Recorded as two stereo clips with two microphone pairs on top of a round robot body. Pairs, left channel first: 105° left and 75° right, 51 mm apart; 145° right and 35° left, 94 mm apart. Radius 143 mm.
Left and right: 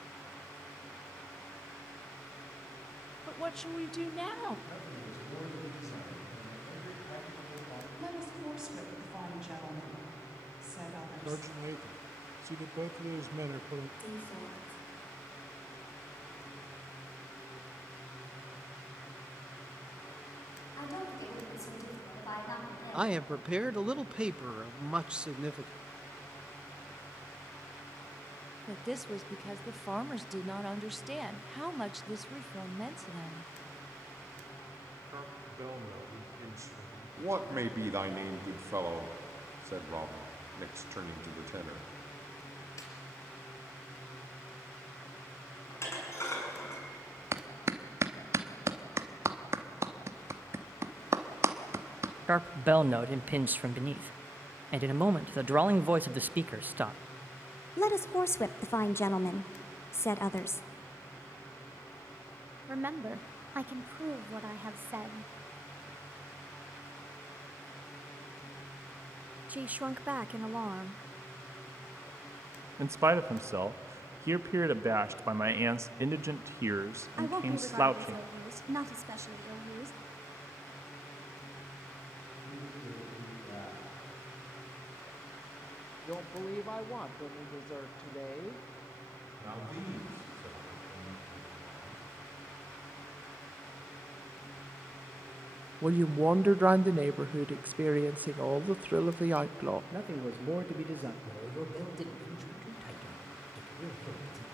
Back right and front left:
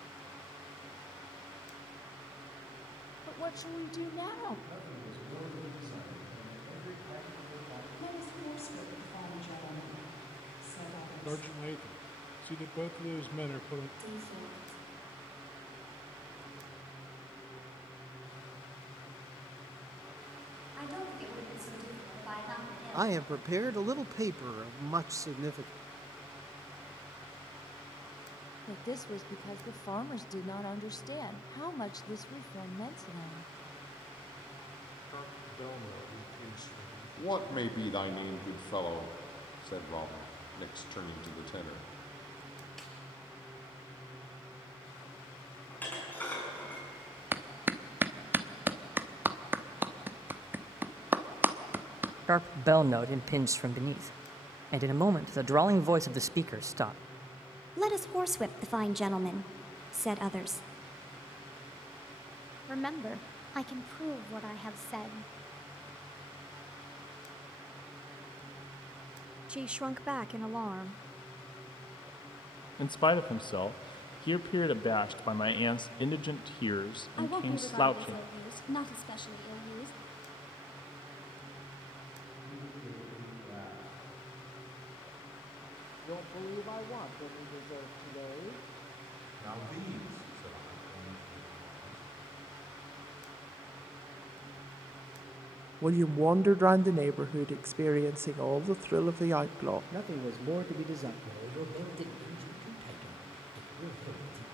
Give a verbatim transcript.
But what shall we do now? Let us force with the fallen gentleman, said others. Sergeant Latham, see that both of those men are put in. I don't think it would be so difficult if I found it. I have prepared a little paper of much significance. But this was because the farmers did not understand how much this reform meant to them. What may be thy name, good fellow? Said Robin, next turning to the tenor. Sharp bell note impinged from beneath, and in a moment the drawling voice of the speaker stopped. Let us horsewhip the fine gentleman, said others. Remember, I can prove what I have said. G shrunk back in alarm. In spite of himself, he appeared abashed by my aunt's indigent tears and came slouching. Not especially ill-used. Don't believe I want any dessert today. Now these, William wandered round the neighbourhood, experiencing all the thrill of the outlaw. Nothing was more to be desired.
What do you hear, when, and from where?
3.3 s a woman speaking: straight behind, 1.2 m
4.7 s a man speaking: 80° left, 5.5 m
8.0 s a woman speaking: 155° right, 6.5 m
11.2 s a man speaking: 75° right, 0.9 m
14.0 s a woman speaking: 50° left, 4 m
20.8 s a woman speaking: 120° left, 7 m
22.9 s a man speaking: straight ahead, 0.6 m
28.7 s a woman speaking: 170° right, 0.9 m
35.1 s a man speaking: 100° right, 2.5 m
37.2 s a man speaking: 110° right, 1.7 m
42.8 s a snare drum: 125° left, 4 m
45.7 s dishes clattering: 140° left, 6.5 m
47.3 s a clap: 35° right, 1.1 m
52.3 s a man speaking: 20° right, 0.6 m
57.8 s a woman speaking: 125° left, 1.0 m
62.7 s a woman speaking: 65° right, 0.9 m
69.5 s a woman speaking: 35° right, 0.6 m
72.8 s a man speaking: 110° right, 0.7 m
77.2 s a woman speaking: 110° right, 1.3 m
82.3 s a man speaking: 110° left, 5 m
86.1 s a woman speaking: 175° left, 0.9 m
89.4 s a man speaking: 30° right, 5.5 m
95.8 s a woman speaking: 20° right, 0.7 m
99.9 s a man speaking: 20° right, 1.1 m
101.2 s a man speaking: 10° left, 3 m